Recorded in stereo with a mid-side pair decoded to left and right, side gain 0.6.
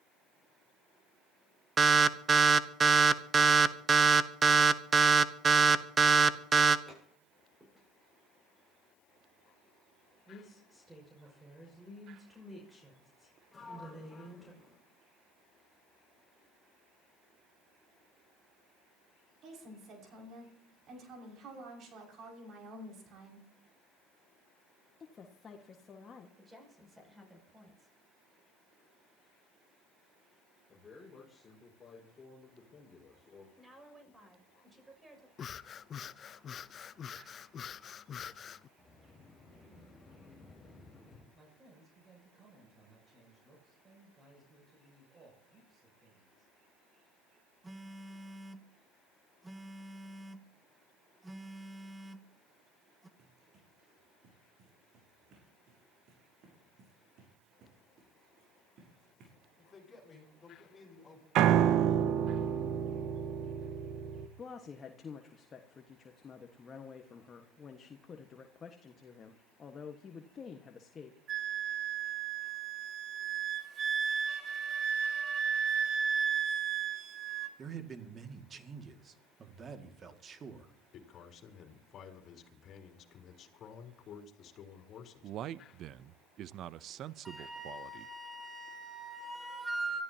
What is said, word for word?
state of affairs leads to makeshifts and delay inter- Hasten, said Tonya, and tell me, how long shall I call you my own this time? It's a sight for sore eyes. The Jacksons set have their points. A very much simplified form of the pendulous, or... An hour went by, and she prepared to... My friends began to comment on my changed looks and advised me to leave all types of things. Flossie had too much respect for Dietrich's mother to run away from her when she put a direct question to him, although he would fain have escaped. There had been many changes. Of that he felt sure. Kit Carson and five of his companions commenced crawling towards the stolen horses. Light, then, is not a sensible quality.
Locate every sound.
1.8 s an alarm: 25° right, 1.0 m
6.9 s footsteps: 15° right, 10 m
10.3 s a woman speaking: 5° right, 6 m
13.5 s a sliding door: 20° left, 5.5 m
19.4 s a woman speaking: 50° right, 6 m
25.0 s a woman speaking: 35° left, 1.7 m
26.4 s a woman speaking: 10° right, 7.5 m
30.7 s a man speaking: 25° left, 5.5 m
33.6 s a woman speaking: 15° right, 6.5 m
35.4 s breathing: 40° left, 0.6 m
38.8 s a sliding door: 20° left, 4 m
41.3 s a man speaking: 30° right, 7.5 m
47.6 s a phone buzzing: 15° right, 1.2 m
53.2 s running footsteps: 60° right, 7 m
59.6 s a man speaking: 25° left, 9.5 m
61.4 s a piano: 60° right, 1.0 m
64.4 s a woman speaking: 35° left, 1.5 m
71.3 s a flute: 45° right, 2 m
77.6 s a man speaking: 35° right, 2 m
80.9 s a man speaking: 50° left, 4 m
85.2 s a man speaking: 55° right, 0.6 m
87.2 s a flute: 10° right, 2.5 m